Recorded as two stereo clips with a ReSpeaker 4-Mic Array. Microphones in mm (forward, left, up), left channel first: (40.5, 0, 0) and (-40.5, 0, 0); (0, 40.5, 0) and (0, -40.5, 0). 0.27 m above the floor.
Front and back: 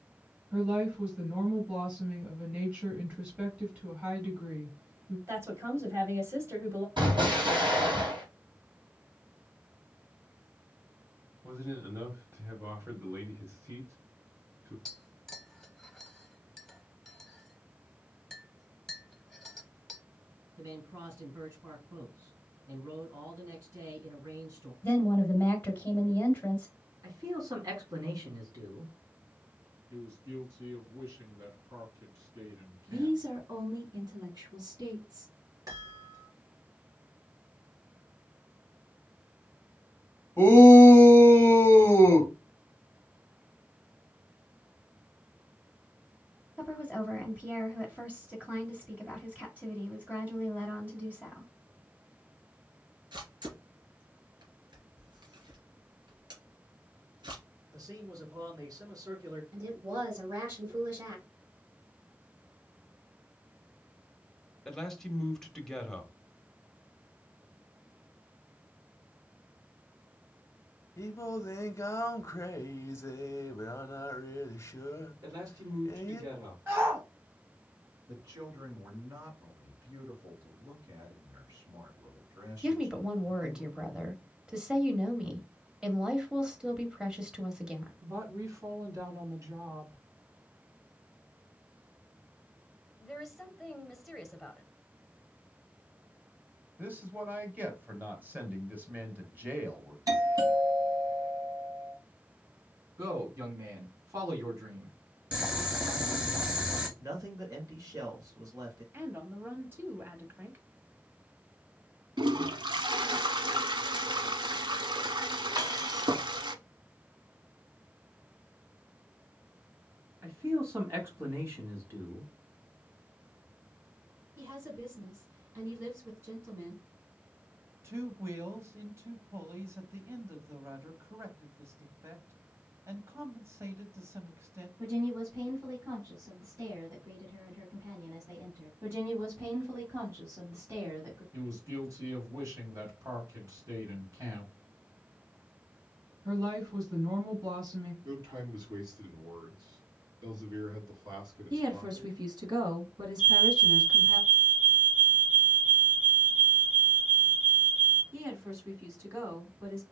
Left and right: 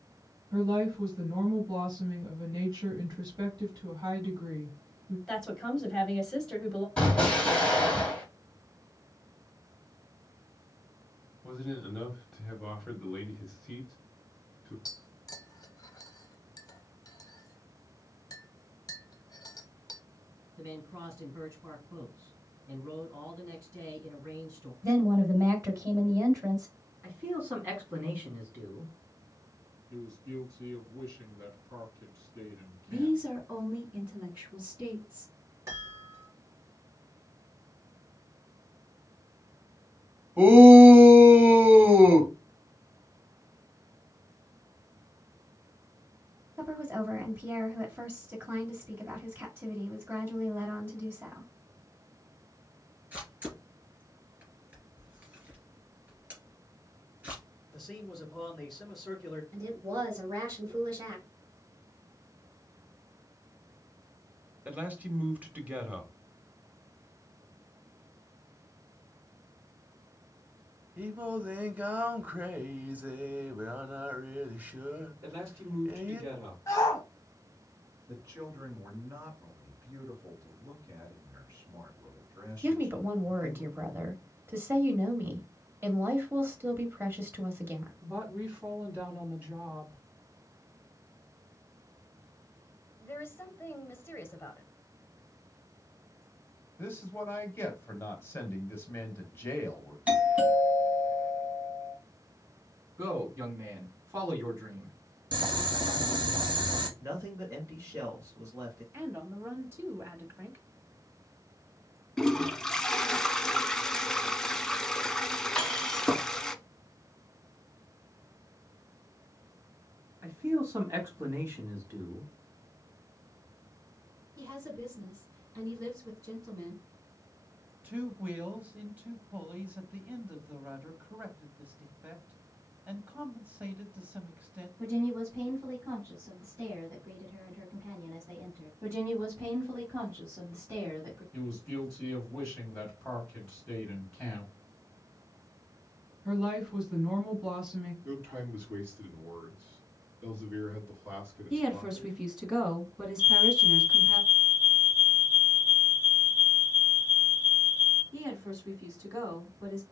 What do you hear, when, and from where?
0.5 s a woman speaking: 120° right, 2.5 m
5.3 s a woman speaking: 165° left, 1.7 m
7.0 s an explosion: 170° left, 2.5 m
11.4 s a man speaking: 165° left, 1.5 m
14.8 s tapping: 85° left, 0.7 m
20.6 s a man speaking: 140° right, 4 m
24.8 s a woman speaking: 60° right, 1.3 m
27.0 s a man speaking: 150° right, 3 m
29.9 s a man speaking: 130° right, 3.5 m
32.9 s a woman speaking: 160° right, 3.5 m
35.7 s a chime: 145° right, 3.5 m
40.4 s a shout: 40° right, 1.3 m
46.6 s a woman speaking: 125° right, 1.7 m
53.1 s a camera shutter: 160° right, 2.5 m
57.7 s a man speaking: straight behind, 2.5 m
59.5 s a woman speaking: 140° right, 3.5 m
64.7 s a man speaking: 75° right, 1.0 m
71.0 s singing: 30° right, 0.7 m
75.2 s a man speaking: 145° right, 3.5 m
76.7 s a shout: 130° left, 2 m
78.1 s a man speaking: 135° right, 3.5 m
82.6 s a woman speaking: 110° right, 1.1 m
88.0 s a woman speaking: 150° right, 2 m
93.0 s a woman speaking: 90° left, 0.9 m
96.8 s a man speaking: 130° left, 1.5 m
100.1 s a doorbell: 160° right, 2.5 m
103.0 s a man speaking: 145° right, 3 m
105.3 s boiling: 105° right, 1.4 m
107.0 s a man speaking: 140° right, 3 m
108.9 s a woman speaking: 135° right, 1.5 m
112.2 s a toilet flushing: 170° left, 0.5 m
115.5 s cutlery clinking: 165° left, 1.3 m
120.2 s a man speaking: 135° right, 1.4 m
124.4 s a woman speaking: 135° right, 4 m
127.8 s a man speaking: 150° right, 1.3 m
134.8 s a woman speaking: 135° right, 2.5 m
138.8 s a woman speaking: 135° right, 2 m
141.3 s a man speaking: 165° left, 1.9 m
146.2 s a woman speaking: 175° right, 2.5 m
148.0 s a man speaking: 150° right, 3.5 m
151.5 s a woman speaking: 175° right, 2.0 m
153.2 s a fire alarm: 135° right, 2.5 m
158.1 s a woman speaking: 135° right, 2 m